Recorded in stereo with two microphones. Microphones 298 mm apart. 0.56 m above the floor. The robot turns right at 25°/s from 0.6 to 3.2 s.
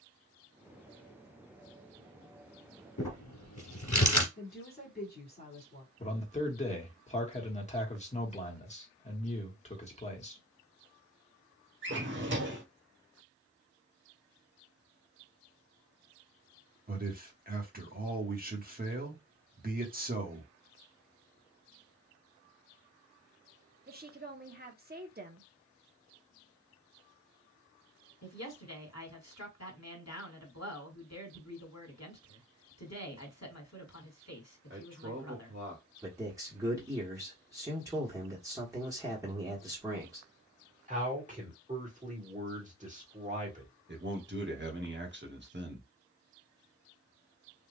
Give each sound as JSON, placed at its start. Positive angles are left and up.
{"t": 3.0, "sound": "crumpling", "side_deg": 70, "distance_m": 1.6}
{"t": 4.4, "sound": "a woman speaking", "side_deg": 30, "distance_m": 1.8}
{"t": 6.0, "sound": "a man speaking", "side_deg": 25, "distance_m": 1.2}
{"t": 11.8, "sound": "a drawer", "side_deg": -40, "distance_m": 1.0}
{"t": 16.9, "sound": "a man speaking", "side_deg": -30, "distance_m": 1.1}
{"t": 23.9, "sound": "a woman speaking", "side_deg": -30, "distance_m": 0.8}
{"t": 28.2, "sound": "a woman speaking", "side_deg": 60, "distance_m": 1.6}
{"t": 34.7, "sound": "a man speaking", "side_deg": -45, "distance_m": 1.4}
{"t": 36.0, "sound": "a man speaking", "side_deg": -10, "distance_m": 1.1}
{"t": 40.9, "sound": "a man speaking", "side_deg": -25, "distance_m": 1.7}
{"t": 43.9, "sound": "a man speaking", "side_deg": -35, "distance_m": 1.1}